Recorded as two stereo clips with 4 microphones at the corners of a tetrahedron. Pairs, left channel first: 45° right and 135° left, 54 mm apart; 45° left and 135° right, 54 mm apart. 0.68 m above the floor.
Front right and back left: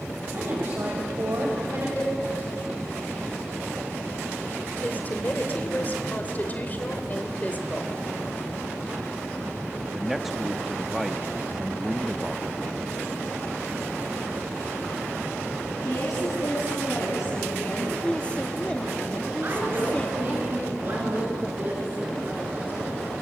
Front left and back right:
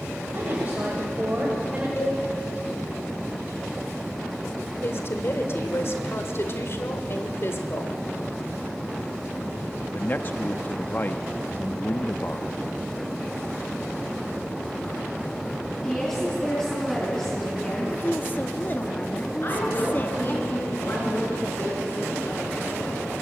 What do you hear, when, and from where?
0.3 s a woman speaking: 170° left, 4 m; by 1.9 s 160° left, 3.5 m
2.0 s a cowbell: 10° left, 6.5 m
4.8 s a woman speaking: 10° left, 2.5 m
9.9 s a man speaking: 55° left, 0.7 m
15.8 s a woman speaking: 25° right, 6.5 m
17.9 s a woman speaking: 15° left, 1.5 m
19.4 s a woman speaking: 90° left, 9 m